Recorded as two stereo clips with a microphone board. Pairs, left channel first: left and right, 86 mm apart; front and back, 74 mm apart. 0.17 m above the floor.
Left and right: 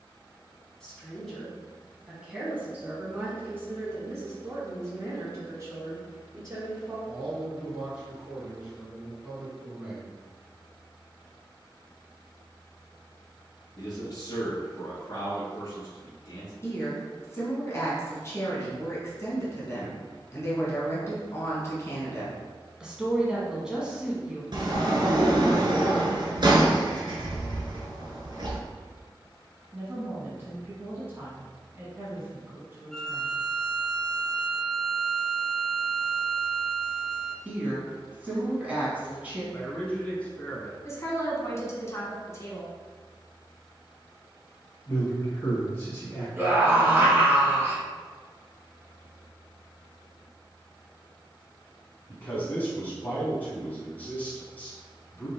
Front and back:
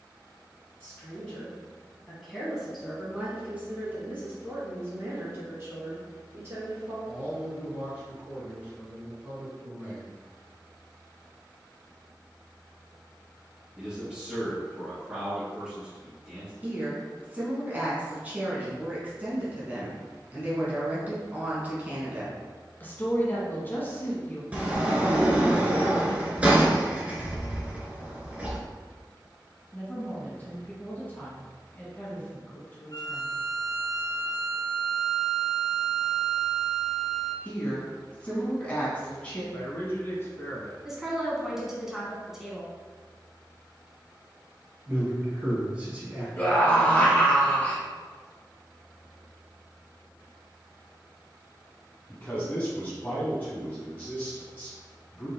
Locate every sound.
0.8 s a woman speaking: 15° left, 1.5 m; by 7.0 s 135° right, 3 m
7.0 s a man speaking: 150° right, 1.7 m
13.8 s a man speaking: 100° left, 1.6 m
16.6 s a woman speaking: 125° left, 1.5 m
22.8 s a woman speaking: 20° right, 1.1 m
24.5 s a sliding door: 110° right, 1.0 m
29.7 s a woman speaking: 50° right, 1.4 m
32.9 s a violin: straight ahead, 0.9 m
37.5 s a woman speaking: 45° right, 1.7 m
39.5 s a man speaking: 30° left, 1.1 m
40.9 s a woman speaking: 100° left, 1.1 m
44.9 s a man speaking: 120° left, 1.6 m
46.4 s a scream: 50° right, 1.4 m
52.1 s a man speaking: 40° left, 1.5 m